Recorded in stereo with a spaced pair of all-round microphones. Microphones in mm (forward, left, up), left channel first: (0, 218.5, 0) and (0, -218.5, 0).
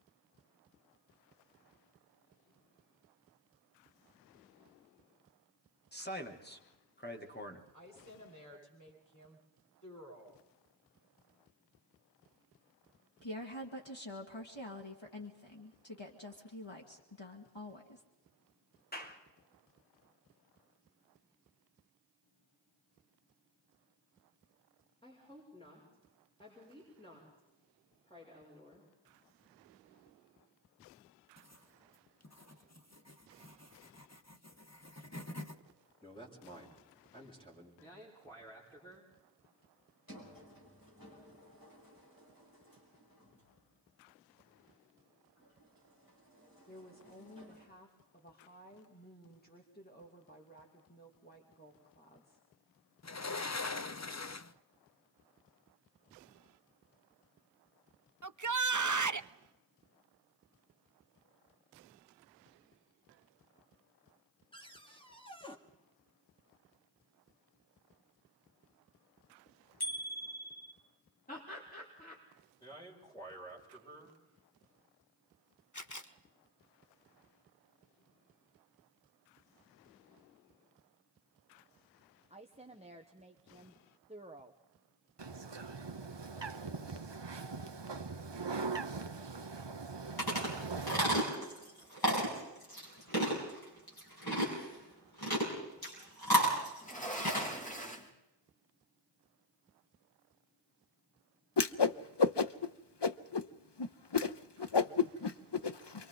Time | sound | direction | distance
5.9 | a man speaking | 20° left (ahead or behind) | 2.5 m
7.7 | a woman speaking | 45° left (ahead or behind) | 9.5 m
13.2 | a woman speaking | 80° left | 2.0 m
18.9 | a clap | 20° left (ahead or behind) | 2.5 m
25.0 | a woman speaking | 10° left (ahead or behind) | 6.5 m
31.4 | writing | 35° left (ahead or behind) | 1.1 m
36.0 | a man speaking | 10° left (ahead or behind) | 7 m
37.8 | a man speaking | 5° left (ahead or behind) | 4.5 m
40.1 | a sliding door | 50° left (ahead or behind) | 5.5 m
46.7 | a woman speaking | 20° left (ahead or behind) | 2.5 m
53.0 | a sliding door | 40° left (ahead or behind) | 0.5 m
58.2 | a shout | 45° right (ahead or behind) | 0.6 m
64.5 | a cupboard door | 10° left (ahead or behind) | 1.9 m
69.8 | a bicycle bell | 55° left (ahead or behind) | 2.5 m
71.3 | laughter | 20° left (ahead or behind) | 4 m
72.6 | a man speaking | 10° left (ahead or behind) | 6 m
75.7 | a camera shutter | 40° left (ahead or behind) | 1.3 m
82.3 | a woman speaking | 15° right (ahead or behind) | 1.1 m
85.2 | a bird | 70° right (ahead or behind) | 0.9 m
90.2 | chewing | 55° left (ahead or behind) | 7.5 m
96.8 | a sliding door | 15° left (ahead or behind) | 3 m
101.6 | a whoosh | 65° left (ahead or behind) | 0.7 m